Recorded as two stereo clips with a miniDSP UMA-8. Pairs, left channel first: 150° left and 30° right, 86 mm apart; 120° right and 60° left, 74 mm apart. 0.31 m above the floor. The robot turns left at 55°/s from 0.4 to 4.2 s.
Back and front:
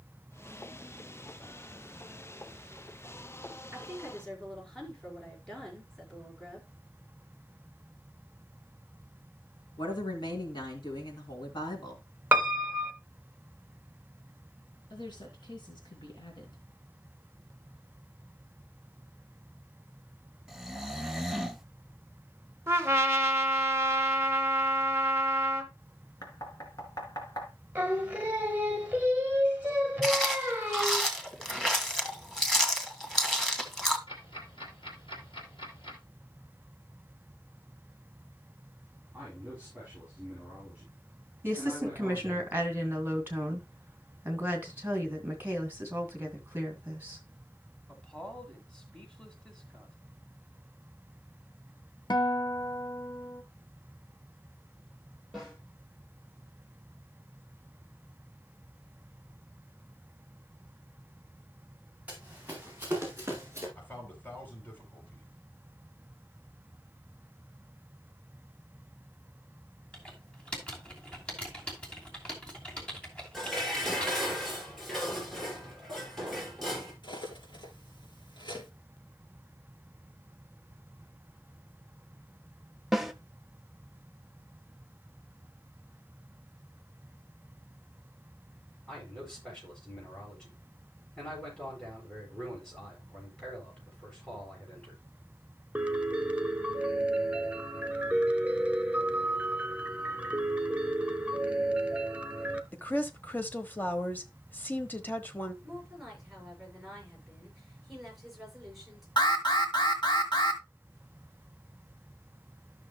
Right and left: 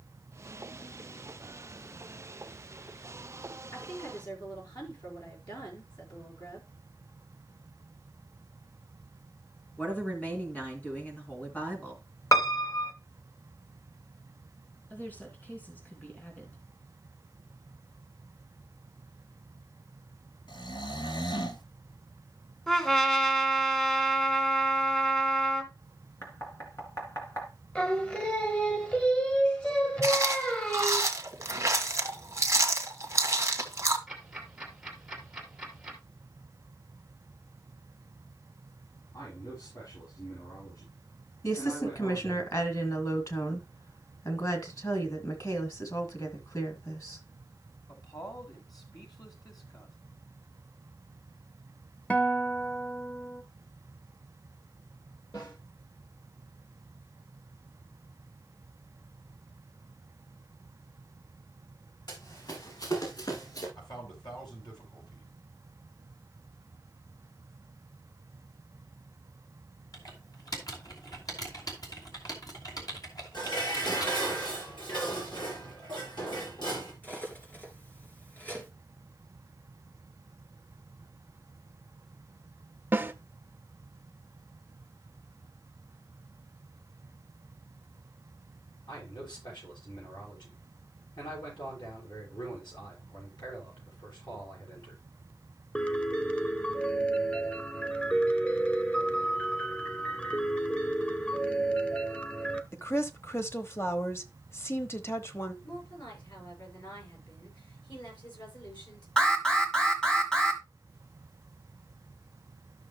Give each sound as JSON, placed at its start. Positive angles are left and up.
{"t": 3.7, "sound": "a woman speaking", "azimuth_deg": -100, "distance_m": 4.5}
{"t": 9.8, "sound": "a woman speaking", "azimuth_deg": 170, "distance_m": 3.5}
{"t": 12.3, "sound": "a piano", "azimuth_deg": -95, "distance_m": 1.0}
{"t": 14.9, "sound": "a woman speaking", "azimuth_deg": 175, "distance_m": 3.0}
{"t": 20.5, "sound": "snoring", "azimuth_deg": -115, "distance_m": 0.8}
{"t": 22.7, "sound": "a trumpet", "azimuth_deg": -45, "distance_m": 1.3}
{"t": 26.2, "sound": "knocking", "azimuth_deg": -170, "distance_m": 2.5}
{"t": 27.8, "sound": "singing", "azimuth_deg": -75, "distance_m": 1.3}
{"t": 30.0, "sound": "chewing", "azimuth_deg": 65, "distance_m": 1.5}
{"t": 34.1, "sound": "ticking", "azimuth_deg": 145, "distance_m": 2.5}
{"t": 39.1, "sound": "a man speaking", "azimuth_deg": -100, "distance_m": 5.0}
{"t": 41.4, "sound": "a woman speaking", "azimuth_deg": -95, "distance_m": 2.5}
{"t": 47.9, "sound": "a man speaking", "azimuth_deg": -130, "distance_m": 2.0}
{"t": 52.1, "sound": "a guitar", "azimuth_deg": 170, "distance_m": 0.7}
{"t": 55.3, "sound": "a snare drum", "azimuth_deg": -115, "distance_m": 6.5}
{"t": 62.1, "sound": "running footsteps", "azimuth_deg": -100, "distance_m": 4.5}
{"t": 63.8, "sound": "a man speaking", "azimuth_deg": -140, "distance_m": 7.0}
{"t": 69.9, "sound": "typing on a keyboard", "azimuth_deg": -135, "distance_m": 2.5}
{"t": 73.3, "sound": "dishes clattering", "azimuth_deg": -120, "distance_m": 4.0}
{"t": 77.0, "sound": "cutlery clinking", "azimuth_deg": 175, "distance_m": 3.0}
{"t": 82.9, "sound": "a snare drum", "azimuth_deg": 55, "distance_m": 0.7}
{"t": 88.9, "sound": "a man speaking", "azimuth_deg": -125, "distance_m": 7.5}
{"t": 95.8, "sound": "a piano", "azimuth_deg": -75, "distance_m": 0.7}
{"t": 102.7, "sound": "a woman speaking", "azimuth_deg": -150, "distance_m": 1.1}
{"t": 105.6, "sound": "a woman speaking", "azimuth_deg": -120, "distance_m": 6.0}
{"t": 109.2, "sound": "an alarm", "azimuth_deg": 160, "distance_m": 1.9}